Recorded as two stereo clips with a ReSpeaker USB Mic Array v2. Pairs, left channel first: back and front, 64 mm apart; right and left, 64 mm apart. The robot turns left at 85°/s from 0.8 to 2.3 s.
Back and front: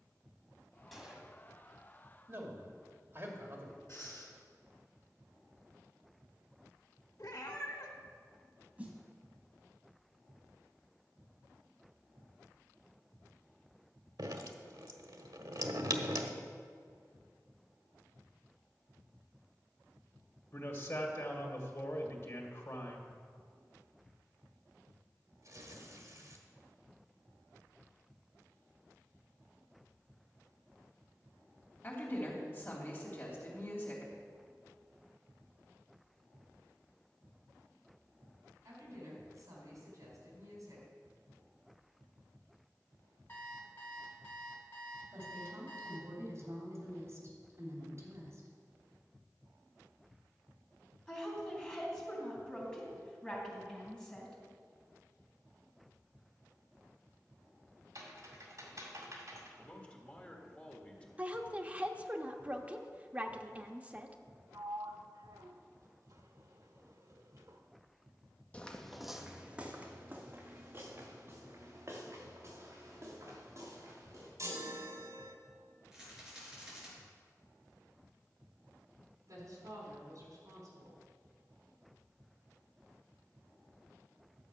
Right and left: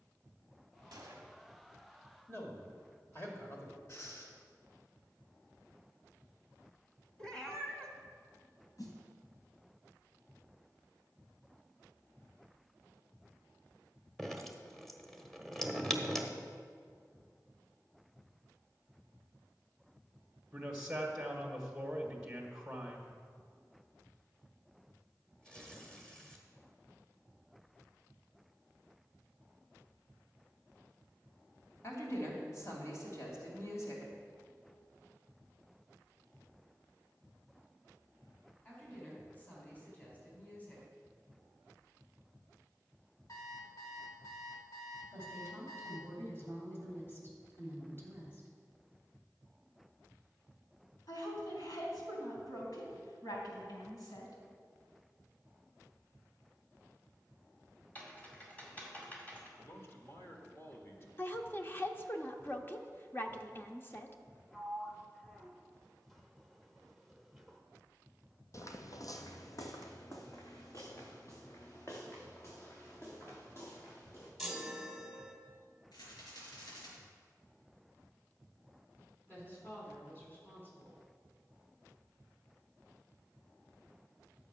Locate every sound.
0.9 s a gunshot: 90° left, 1.4 m; by 1.3 s 55° left, 1.4 m
2.3 s a man speaking: 40° right, 2 m; by 3.8 s 45° right, 2 m
3.9 s breathing: 135° right, 1.9 m
7.2 s a cat meowing: 160° right, 1.7 m
8.8 s a snare drum: 65° right, 2.5 m
14.2 s dripping: 5° right, 1.0 m
20.5 s a man speaking: 170° left, 1.6 m
25.4 s tearing paper: 15° right, 1.6 m
31.8 s a woman speaking: 125° right, 3 m
38.6 s a woman speaking: 25° right, 3.5 m
43.3 s an alarm clock: 120° right, 1.9 m
45.1 s a woman speaking: 35° right, 3 m
51.1 s a woman speaking: 100° right, 3 m
58.0 s typing on a keyboard: 25° right, 2 m
59.6 s a man speaking: 120° right, 1.7 m
61.2 s a woman speaking: 55° right, 0.8 m
64.5 s a sliding door: 5° right, 1.0 m
68.5 s footsteps: 115° right, 0.8 m; by 74.3 s 40° right, 4.5 m
74.4 s a chime: straight ahead, 1.9 m
75.9 s a rattle: 80° right, 4.5 m
79.3 s a woman speaking: 30° right, 4.5 m